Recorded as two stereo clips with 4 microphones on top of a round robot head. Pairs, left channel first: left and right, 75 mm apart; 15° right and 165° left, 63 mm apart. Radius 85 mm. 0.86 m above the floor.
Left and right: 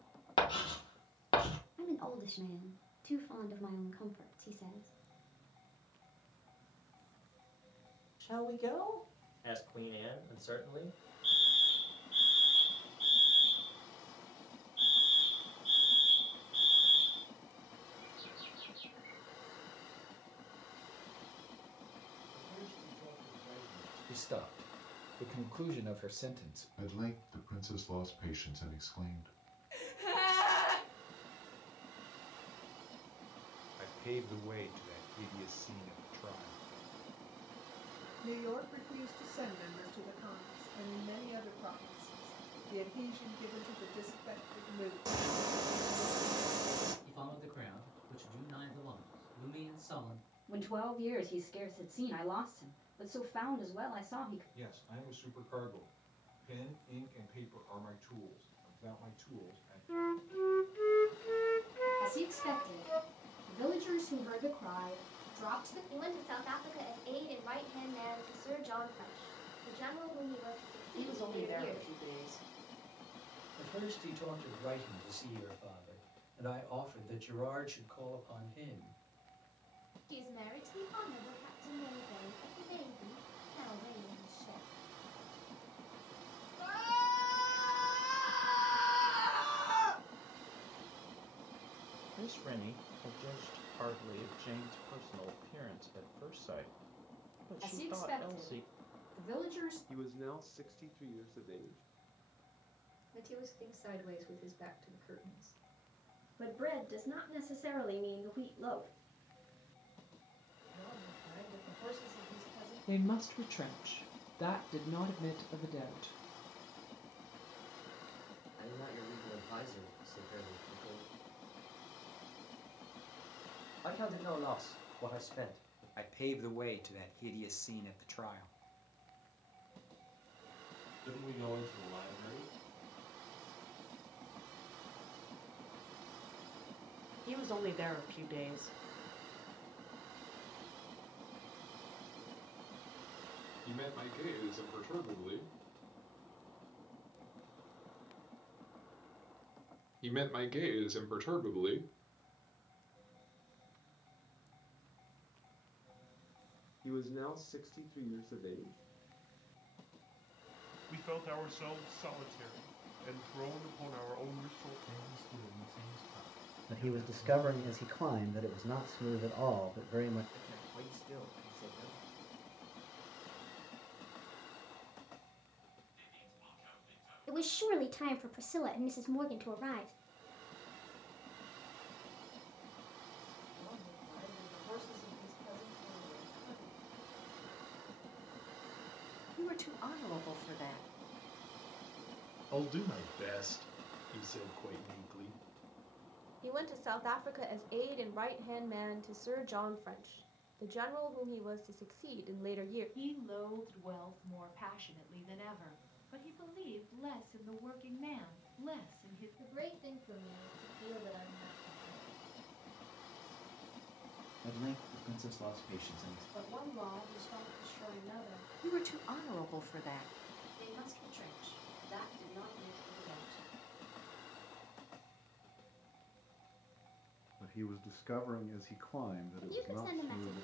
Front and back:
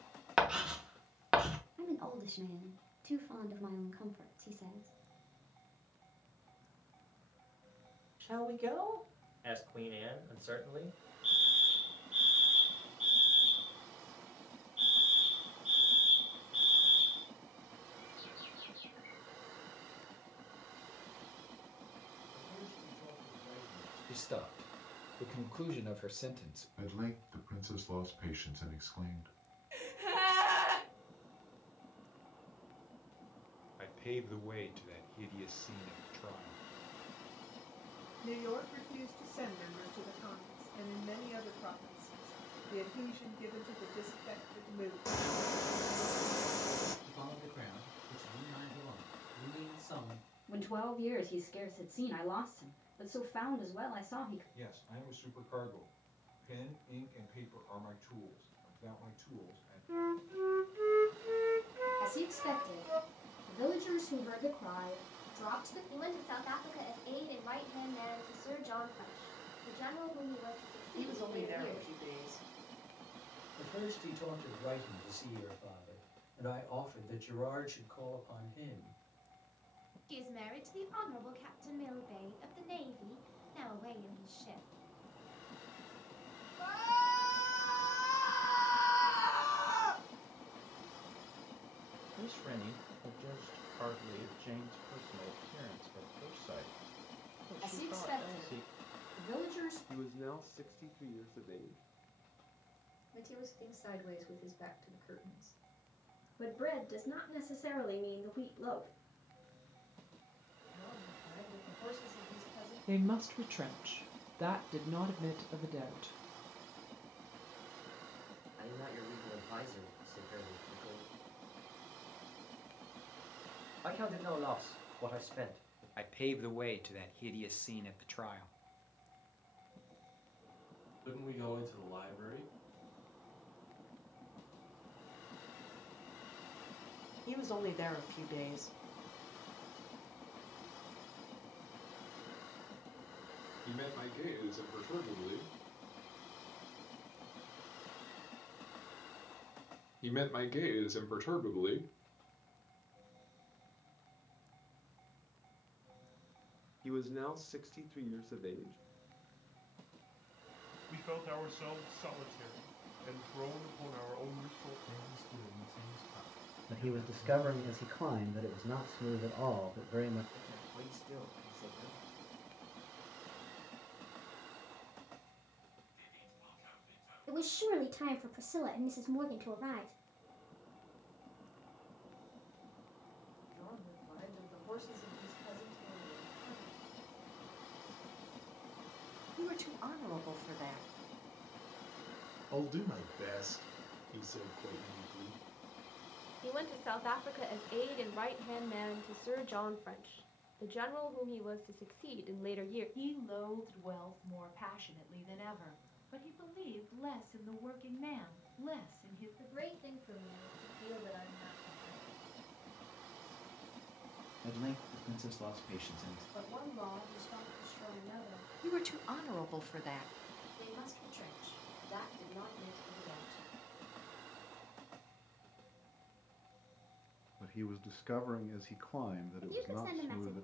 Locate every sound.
0.4 s writing: 90° left, 0.6 m
1.8 s a woman speaking: 140° left, 1.0 m
8.2 s a man speaking: 115° left, 1.6 m
11.2 s a fire alarm: 160° right, 1.3 m
18.0 s a bird: 20° left, 2 m
22.3 s a man speaking: 5° right, 2 m
24.1 s a man speaking: 65° right, 0.7 m
26.8 s a man speaking: 120° left, 1.9 m
29.7 s a gasp: 130° left, 0.9 m
33.8 s a man speaking: 70° right, 0.6 m
38.2 s a woman speaking: 50° right, 0.8 m
45.0 s a bird: 50° right, 0.6 m
47.0 s a man speaking: 5° right, 3 m
50.5 s a man speaking: 20° left, 1.3 m
54.5 s a man speaking: 15° left, 2 m
59.9 s a flute: 150° left, 0.6 m
62.0 s a woman speaking: 25° right, 2.5 m
65.9 s a woman speaking: 5° right, 1.4 m
71.0 s a woman speaking: 130° left, 1.7 m
73.6 s a man speaking: 5° right, 2 m
80.1 s a woman speaking: 70° left, 1.6 m
86.6 s a shout: 5° left, 2.5 m
92.2 s a woman speaking: 145° right, 0.5 m
97.6 s a woman speaking: 20° left, 2 m
99.9 s a man speaking: 5° left, 0.6 m
103.1 s a woman speaking: 10° left, 2 m
106.4 s a woman speaking: 30° right, 2 m
110.7 s a woman speaking: 5° left, 3 m
112.9 s a woman speaking: 110° left, 0.6 m
118.6 s a man speaking: 115° left, 1.9 m
123.8 s a man speaking: 110° left, 1.2 m
126.0 s a man speaking: 50° left, 0.7 m
131.1 s a man speaking: 15° left, 2.5 m
137.3 s a woman speaking: 25° right, 0.8 m
143.6 s a man speaking: 5° right, 2.5 m
150.0 s a man speaking: 15° right, 0.8 m
156.8 s a man speaking: 75° left, 0.9 m
160.9 s a man speaking: 150° right, 0.9 m
164.9 s a man speaking: 5° left, 3 m
166.7 s a man speaking: 140° right, 0.5 m
170.3 s a man speaking: 150° left, 1.2 m
175.9 s whispering: 5° left, 3 m
177.3 s a woman speaking: 170° left, 0.6 m
183.5 s a woman speaking: straight ahead, 2 m
189.4 s a woman speaking: 135° left, 0.8 m
192.5 s a man speaking: 165° left, 1.0 m
196.4 s a woman speaking: 65° right, 0.6 m
202.9 s a woman speaking: 30° left, 1.3 m
209.4 s a woman speaking: 50° right, 1.0 m
214.4 s a man speaking: 50° left, 1.0 m
216.3 s a woman speaking: straight ahead, 3 m
218.6 s a woman speaking: 60° left, 0.7 m
220.6 s a woman speaking: 5° right, 2.5 m
227.4 s a man speaking: 45° left, 0.5 m
229.4 s a woman speaking: 125° left, 0.7 m